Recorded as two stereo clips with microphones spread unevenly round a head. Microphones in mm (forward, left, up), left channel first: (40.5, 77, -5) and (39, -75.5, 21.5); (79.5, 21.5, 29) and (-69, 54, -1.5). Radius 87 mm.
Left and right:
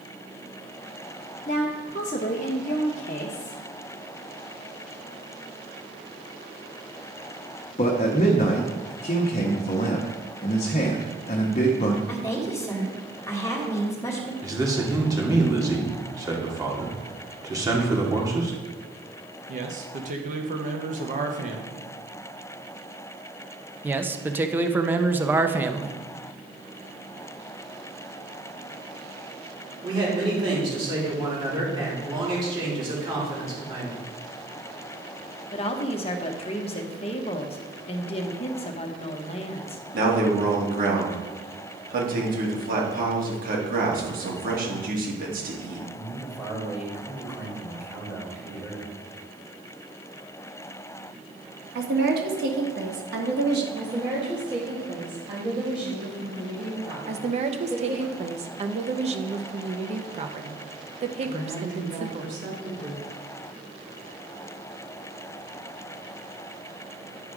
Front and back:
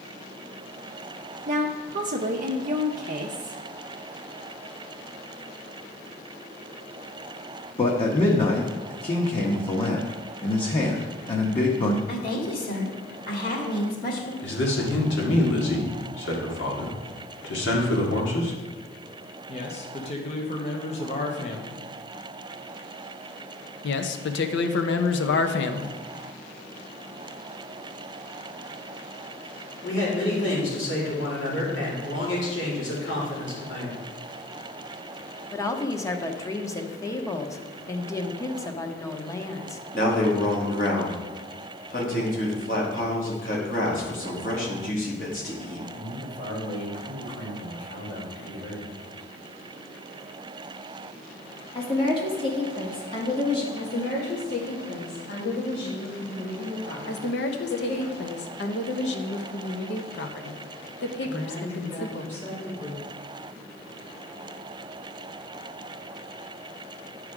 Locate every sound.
1.5 s a woman speaking: 135° left, 0.7 m
7.8 s a man speaking: 45° left, 1.1 m
12.1 s a woman speaking: 15° left, 2.5 m
14.4 s a man speaking: 25° right, 2 m
19.5 s a man speaking: 65° right, 1.0 m
23.8 s a man speaking: 10° right, 0.8 m
29.8 s a man speaking: 30° right, 4 m
35.5 s a woman speaking: 60° left, 1.0 m
39.9 s a man speaking: 60° right, 2.5 m
45.9 s a man speaking: 10° right, 3.5 m
51.8 s a woman speaking: 80° right, 1.9 m
53.8 s a woman speaking: 30° right, 2 m
57.1 s a woman speaking: 40° right, 0.9 m
61.2 s a woman speaking: 95° right, 4.5 m